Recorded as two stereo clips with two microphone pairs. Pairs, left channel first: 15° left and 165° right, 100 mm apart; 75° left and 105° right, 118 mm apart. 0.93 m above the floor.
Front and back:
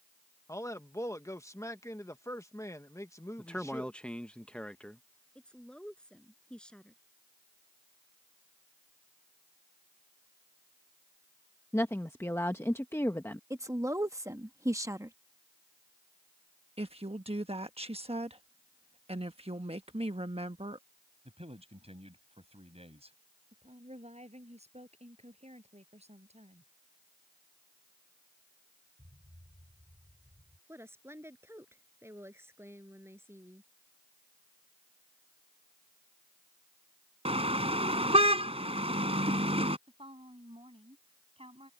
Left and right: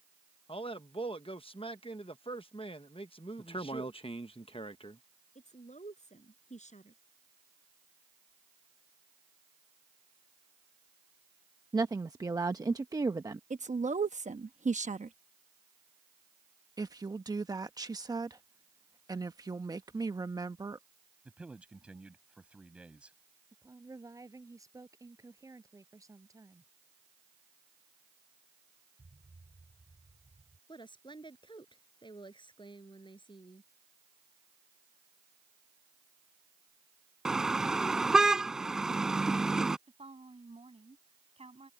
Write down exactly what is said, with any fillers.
I'll let a bullet go smack into the first man that makes a move. The turmoil changed in character. It's loathsome, he shuddered. Nothing must be allowed to interfere with them. It's loathsome, he shuddered. If you'll do that, she said, and if you'll make me remember... The pillage continued for three days. Upon reviving, he spoke incoherently for some time. What a splendid coat, they will exclaim when they see me. The following morning, Count Mar...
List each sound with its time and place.
0.5 s a man speaking: 65° left
3.4 s a man speaking: 90° left
5.3 s a woman speaking: 95° left
11.7 s a woman speaking: 50° right
13.5 s a woman speaking: 105° right
16.8 s a woman speaking: 160° right
21.2 s a man speaking: 175° left
23.5 s a woman speaking: 165° right
29.0 s an explosion: 130° right
30.7 s a woman speaking: 125° left
37.2 s a car horn: 170° left
39.9 s a woman speaking: 140° right